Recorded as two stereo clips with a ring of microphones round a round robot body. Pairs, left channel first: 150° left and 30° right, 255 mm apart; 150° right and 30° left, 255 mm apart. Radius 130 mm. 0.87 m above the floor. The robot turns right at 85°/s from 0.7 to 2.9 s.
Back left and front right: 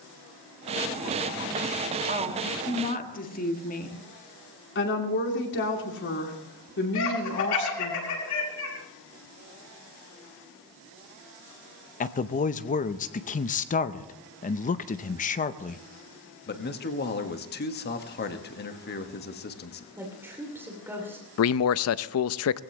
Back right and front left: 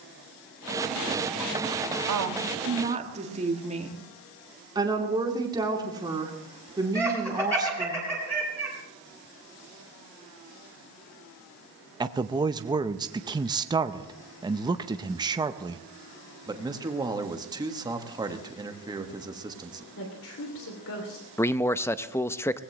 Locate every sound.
2.1 s a woman speaking: 25° left, 2.0 m; by 4.0 s 95° left, 2.0 m
4.8 s a woman speaking: 105° left, 2.5 m
7.0 s laughter: 125° left, 7.5 m
12.0 s a man speaking: 100° left, 0.6 m
16.5 s a man speaking: 105° left, 1.5 m
20.0 s a woman speaking: 110° right, 3 m
21.4 s a man speaking: 130° left, 0.6 m